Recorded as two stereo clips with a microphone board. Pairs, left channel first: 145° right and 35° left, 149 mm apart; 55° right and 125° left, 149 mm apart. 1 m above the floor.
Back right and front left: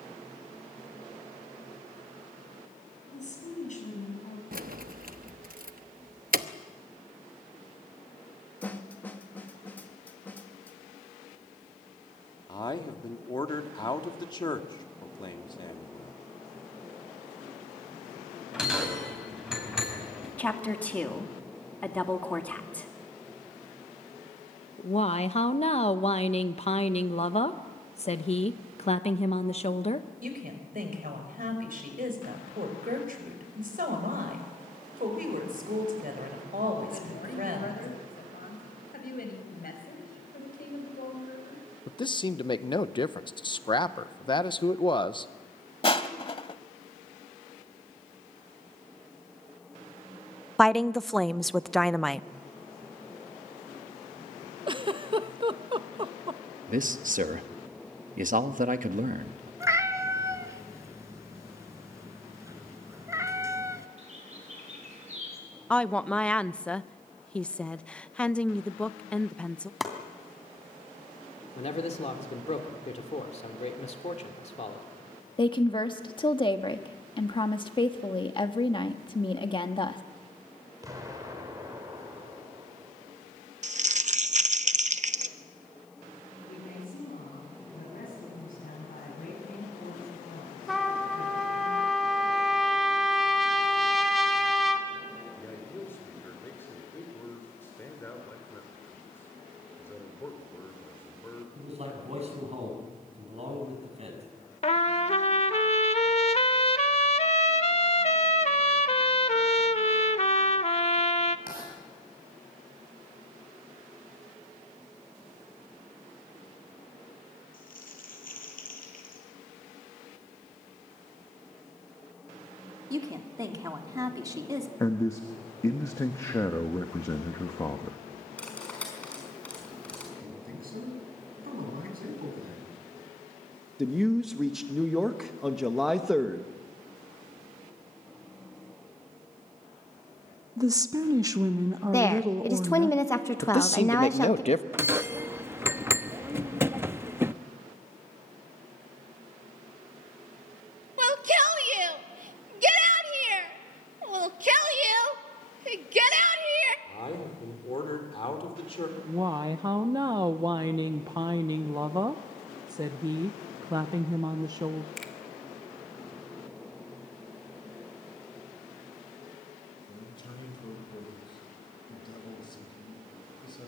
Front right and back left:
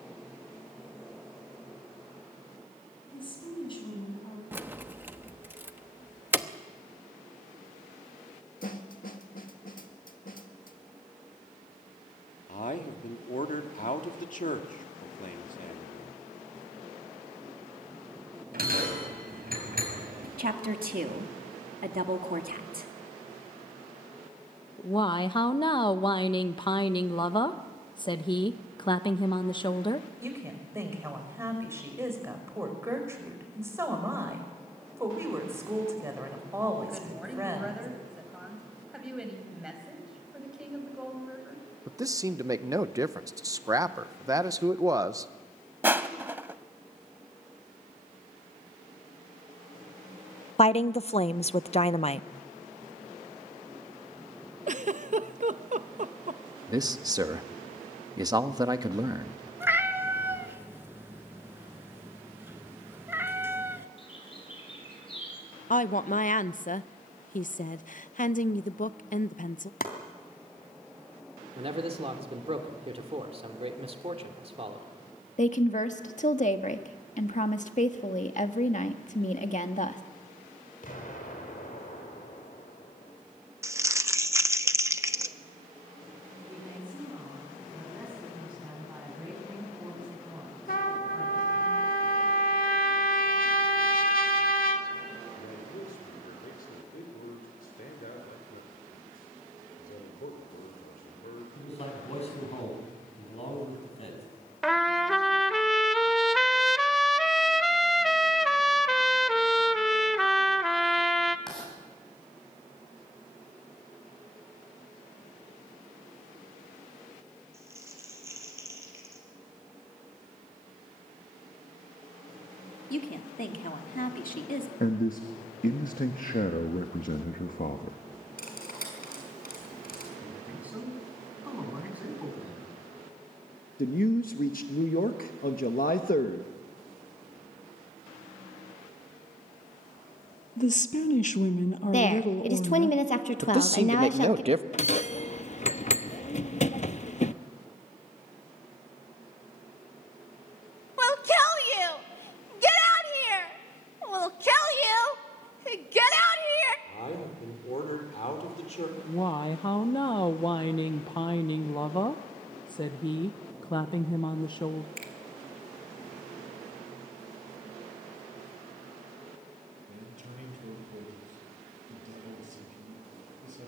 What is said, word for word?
I have been ordered out of the church, proclaimed Samuel. Chapter two, a double quartet. "Why, how now, whining, pining lover?" said he, clapping him on the shoulder. "You can't think how unhappy she is, that poor Gertrude, and so am I, for we were at school together and always been friends." Have you any message for the King of the Golden River? But this seemed to make no difference to Scrapper, for that is who it was. Fighting the flames with dynamite. This, sir, is all that I could learn. "I want my answer," he said, handing me the book and the pencil. "Whenever this lock has been broken heretofore, some great misfortune has followed." They conversed till daybreak, and promised faithfully every night to meet again thus. It was like a voice from home, and along with the fence. You can't think how unhappy she is. And this indistinct shadow represented her father. The news reached New York on July third. The Spanish women are there. Little it is twenty minutes after twelve. But this seemed and now to make no difference. We'll kill you! Get out here! We'll kill you! Get out here! I have been ordered out of the church. "Why, how now, whining, pining lover?" said he, clapping him on the shoulder.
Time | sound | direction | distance
3.1 | a woman speaking | 110° right | 7 m
4.5 | keys jangling | 50° left | 0.9 m
8.6 | a snare drum | 70° right | 1.9 m
12.5 | a man speaking | 85° right | 1.7 m
18.5 | a bell | 120° left | 5.5 m
20.4 | a woman speaking | 135° left | 2 m
24.8 | a woman speaking | 110° right | 1.0 m
30.2 | a woman speaking | 50° left | 5 m
36.9 | a woman speaking | 150° right | 5.5 m
41.9 | a man speaking | straight behind | 0.8 m
45.8 | crushing | 165° right | 1.0 m
50.6 | a woman speaking | 60° right | 0.5 m
54.7 | a giggle | 90° left | 0.6 m
56.7 | a man speaking | 60° left | 1.1 m
59.6 | a cat meowing | 70° left | 1.0 m
64.0 | a bird | 5° right | 5 m
65.7 | a woman speaking | 65° right | 0.6 m
69.8 | chopping | 55° right | 3 m
71.5 | a man speaking | 175° left | 3 m
75.4 | a woman speaking | 90° right | 1.5 m
80.8 | an explosion | 30° right | 5 m
83.6 | crumpling | 55° left | 0.8 m
86.5 | a woman speaking | 160° right | 9 m
90.7 | a trumpet | 55° right | 2.5 m
95.4 | a man speaking | 70° right | 3.5 m
101.5 | a man speaking | 10° right | 7.5 m
104.6 | a trumpet | 145° right | 0.9 m
111.5 | writing | 140° right | 8 m
117.5 | crumpling | 165° right | 5 m
122.9 | a woman speaking | 30° right | 2 m
124.8 | a man speaking | 80° right | 1.2 m
128.4 | cutlery clinking | 65° right | 5.5 m
130.2 | a man speaking | 45° left | 7 m
133.8 | a man speaking | 55° right | 1.1 m
140.6 | a woman speaking | 30° right | 1.0 m
141.9 | a woman speaking | 80° right | 1.3 m
143.4 | a man speaking | 170° left | 0.9 m
144.7 | a bell | 35° right | 0.5 m
151.0 | a shout | 15° left | 0.7 m
156.9 | a man speaking | 95° right | 4 m
159.0 | a woman speaking | 15° right | 0.7 m
165.0 | a finger snap | 125° left | 2 m
169.9 | a man speaking | 155° left | 4.5 m